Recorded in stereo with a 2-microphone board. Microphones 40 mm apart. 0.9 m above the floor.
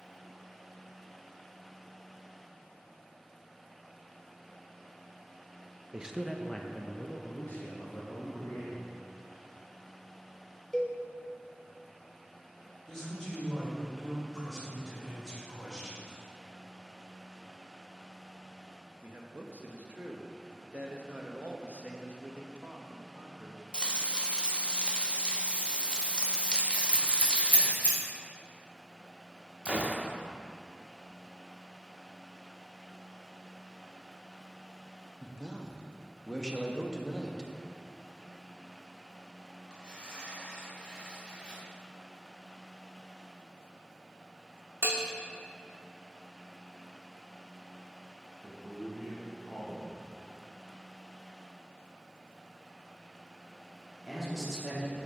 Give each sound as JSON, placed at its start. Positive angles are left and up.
{"t": 5.9, "sound": "a man speaking", "side_deg": -25, "distance_m": 0.5}
{"t": 10.7, "sound": "a cowbell", "side_deg": 15, "distance_m": 1.0}
{"t": 12.9, "sound": "a man speaking", "side_deg": 15, "distance_m": 3.0}
{"t": 19.0, "sound": "a man speaking", "side_deg": -40, "distance_m": 0.8}
{"t": 23.7, "sound": "frying", "side_deg": 25, "distance_m": 1.1}
{"t": 26.7, "sound": "scissors", "side_deg": -40, "distance_m": 2.0}
{"t": 29.6, "sound": "a gunshot", "side_deg": -30, "distance_m": 0.6}
{"t": 35.2, "sound": "a man speaking", "side_deg": -15, "distance_m": 0.8}
{"t": 39.7, "sound": "tearing paper", "side_deg": 20, "distance_m": 2.0}
{"t": 44.8, "sound": "a bell", "side_deg": -65, "distance_m": 0.7}
{"t": 48.4, "sound": "a man speaking", "side_deg": 45, "distance_m": 1.8}
{"t": 54.1, "sound": "a man speaking", "side_deg": -5, "distance_m": 2.0}